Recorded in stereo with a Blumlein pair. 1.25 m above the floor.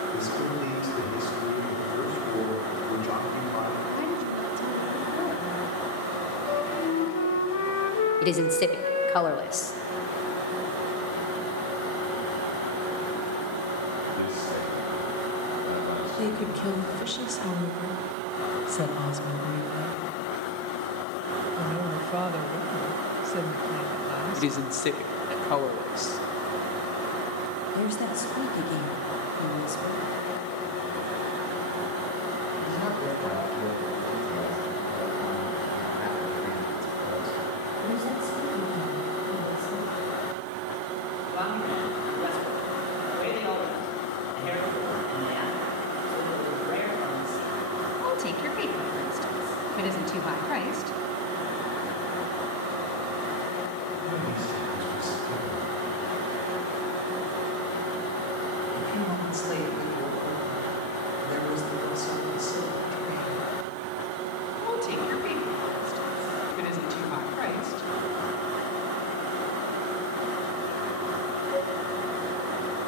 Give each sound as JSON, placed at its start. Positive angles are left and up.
{"t": 0.1, "sound": "a man speaking", "azimuth_deg": 70, "distance_m": 4.0}
{"t": 3.9, "sound": "a woman speaking", "azimuth_deg": 65, "distance_m": 2.0}
{"t": 6.5, "sound": "a flute", "azimuth_deg": 65, "distance_m": 1.4}
{"t": 8.2, "sound": "a woman speaking", "azimuth_deg": 30, "distance_m": 0.8}
{"t": 14.0, "sound": "a man speaking", "azimuth_deg": 70, "distance_m": 1.1}
{"t": 16.2, "sound": "a woman speaking", "azimuth_deg": 25, "distance_m": 1.4}
{"t": 21.6, "sound": "a woman speaking", "azimuth_deg": -5, "distance_m": 0.7}
{"t": 24.4, "sound": "a woman speaking", "azimuth_deg": 40, "distance_m": 0.7}
{"t": 27.7, "sound": "a woman speaking", "azimuth_deg": 55, "distance_m": 0.9}
{"t": 32.6, "sound": "a man speaking", "azimuth_deg": 35, "distance_m": 4.0}
{"t": 37.8, "sound": "a woman speaking", "azimuth_deg": 55, "distance_m": 5.0}
{"t": 41.3, "sound": "a man speaking", "azimuth_deg": 65, "distance_m": 6.0}
{"t": 48.0, "sound": "a woman speaking", "azimuth_deg": 30, "distance_m": 2.5}
{"t": 54.0, "sound": "a man speaking", "azimuth_deg": 60, "distance_m": 3.5}
{"t": 58.7, "sound": "a woman speaking", "azimuth_deg": 65, "distance_m": 4.5}
{"t": 64.6, "sound": "a woman speaking", "azimuth_deg": 45, "distance_m": 2.5}
{"t": 71.5, "sound": "a flute", "azimuth_deg": 20, "distance_m": 2.0}